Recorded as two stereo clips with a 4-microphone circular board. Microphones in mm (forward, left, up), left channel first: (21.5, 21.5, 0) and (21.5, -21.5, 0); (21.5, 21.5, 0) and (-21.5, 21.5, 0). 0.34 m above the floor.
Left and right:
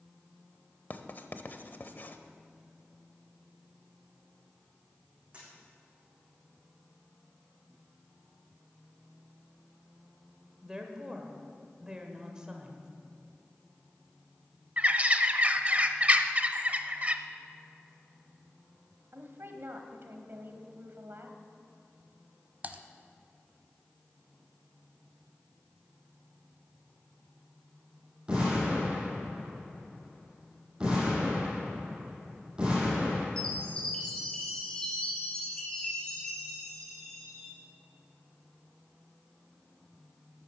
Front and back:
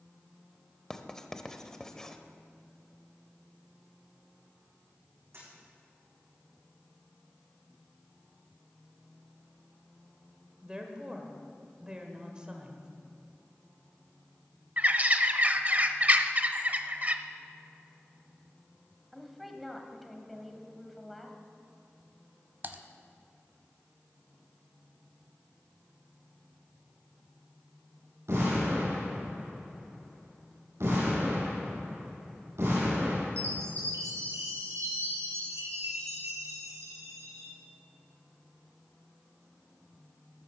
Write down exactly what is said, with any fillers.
Therefore, they are not signs. I'm afraid not, returned Billy with a rueful laugh.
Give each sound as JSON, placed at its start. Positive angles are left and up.
{"t": 0.9, "sound": "writing", "azimuth_deg": 75, "distance_m": 0.8}
{"t": 5.3, "sound": "a dropped coin", "azimuth_deg": -155, "distance_m": 5.5}
{"t": 10.6, "sound": "a woman speaking", "azimuth_deg": -140, "distance_m": 1.5}
{"t": 14.8, "sound": "a bird", "azimuth_deg": -135, "distance_m": 0.6}
{"t": 19.1, "sound": "a woman speaking", "azimuth_deg": -90, "distance_m": 1.5}
{"t": 22.6, "sound": "typing on a keyboard", "azimuth_deg": -140, "distance_m": 0.8}
{"t": 28.3, "sound": "an explosion", "azimuth_deg": -160, "distance_m": 5.0}
{"t": 33.4, "sound": "a chime", "azimuth_deg": 165, "distance_m": 3.5}